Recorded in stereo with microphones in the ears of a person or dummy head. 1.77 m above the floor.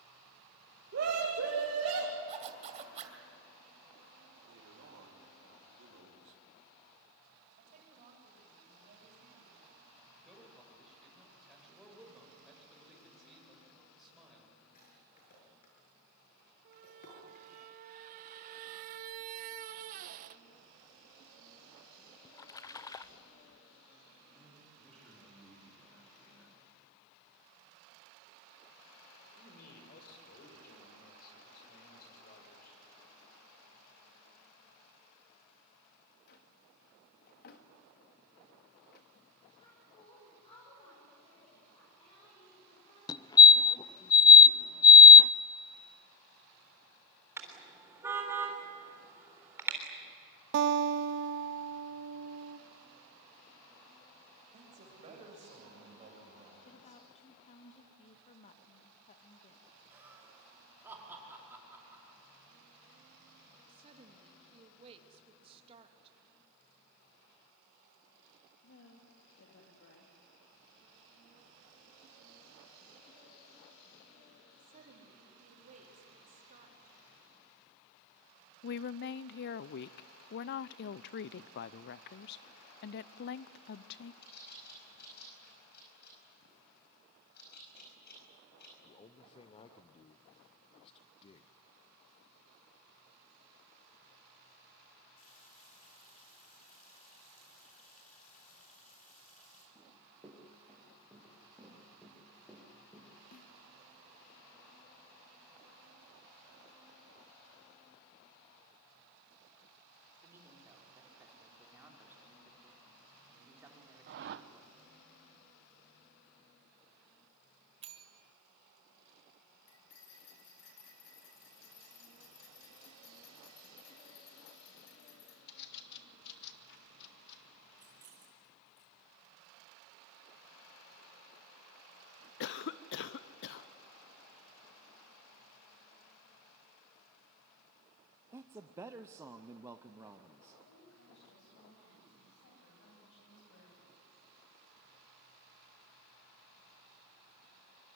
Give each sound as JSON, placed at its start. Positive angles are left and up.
{"t": 0.9, "sound": "a scream", "side_deg": -55, "distance_m": 2.5}
{"t": 2.3, "sound": "a zipper", "side_deg": -35, "distance_m": 2.5}
{"t": 4.5, "sound": "a man speaking", "side_deg": -70, "distance_m": 4.0}
{"t": 7.6, "sound": "a woman speaking", "side_deg": -45, "distance_m": 9.0}
{"t": 10.2, "sound": "a man speaking", "side_deg": 0, "distance_m": 7.5}
{"t": 14.8, "sound": "a rattle", "side_deg": 50, "distance_m": 6.5}
{"t": 16.6, "sound": "a squeak", "side_deg": -40, "distance_m": 0.9}
{"t": 22.2, "sound": "a splash", "side_deg": 20, "distance_m": 0.6}
{"t": 24.3, "sound": "a man speaking", "side_deg": 5, "distance_m": 4.5}
{"t": 29.4, "sound": "a man speaking", "side_deg": 55, "distance_m": 6.0}
{"t": 36.3, "sound": "a drawer", "side_deg": 45, "distance_m": 1.5}
{"t": 39.6, "sound": "a woman speaking", "side_deg": 30, "distance_m": 7.5}
{"t": 43.1, "sound": "a fire alarm", "side_deg": 20, "distance_m": 0.6}
{"t": 47.4, "sound": "a car horn", "side_deg": -15, "distance_m": 3.5}
{"t": 50.5, "sound": "a guitar", "side_deg": -55, "distance_m": 0.8}
{"t": 54.5, "sound": "a man speaking", "side_deg": -35, "distance_m": 7.5}
{"t": 56.6, "sound": "a woman speaking", "side_deg": 40, "distance_m": 1.8}
{"t": 59.9, "sound": "laughter", "side_deg": -10, "distance_m": 5.0}
{"t": 63.7, "sound": "a woman speaking", "side_deg": -30, "distance_m": 2.5}
{"t": 68.6, "sound": "a woman speaking", "side_deg": 70, "distance_m": 3.5}
{"t": 74.6, "sound": "a woman speaking", "side_deg": -45, "distance_m": 4.0}
{"t": 78.6, "sound": "a woman speaking", "side_deg": 50, "distance_m": 0.5}
{"t": 84.2, "sound": "a bird", "side_deg": 60, "distance_m": 5.0}
{"t": 88.8, "sound": "a man speaking", "side_deg": 35, "distance_m": 0.6}
{"t": 95.2, "sound": "a running tap", "side_deg": 45, "distance_m": 3.5}
{"t": 99.8, "sound": "running footsteps", "side_deg": -15, "distance_m": 7.0}
{"t": 103.3, "sound": "a snare drum", "side_deg": 40, "distance_m": 1.1}
{"t": 110.2, "sound": "a man speaking", "side_deg": -15, "distance_m": 3.5}
{"t": 114.1, "sound": "a whoosh", "side_deg": -50, "distance_m": 0.9}
{"t": 117.8, "sound": "a bell", "side_deg": -30, "distance_m": 1.1}
{"t": 119.7, "sound": "cutlery clinking", "side_deg": 80, "distance_m": 5.0}
{"t": 125.5, "sound": "a bird", "side_deg": 50, "distance_m": 1.0}
{"t": 127.8, "sound": "keys jangling", "side_deg": -20, "distance_m": 3.0}
{"t": 132.4, "sound": "a cough", "side_deg": 60, "distance_m": 0.6}
{"t": 138.3, "sound": "a man speaking", "side_deg": -10, "distance_m": 0.6}
{"t": 140.6, "sound": "a woman speaking", "side_deg": 70, "distance_m": 9.5}